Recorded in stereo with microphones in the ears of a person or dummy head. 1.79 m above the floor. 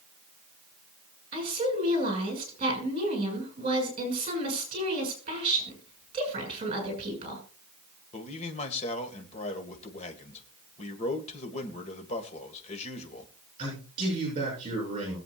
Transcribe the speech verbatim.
I soon realized that Miriam was in some mysterious fashion different from other people. So leaving my saddle and bridle with the wagons, we rode to the windward of the buffaloes, as usual. I give you back your ring.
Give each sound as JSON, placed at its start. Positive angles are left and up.
{"t": 1.3, "sound": "a woman speaking", "side_deg": -30, "distance_m": 6.5}
{"t": 8.1, "sound": "a man speaking", "side_deg": 35, "distance_m": 2.0}
{"t": 13.6, "sound": "a man speaking", "side_deg": -30, "distance_m": 8.5}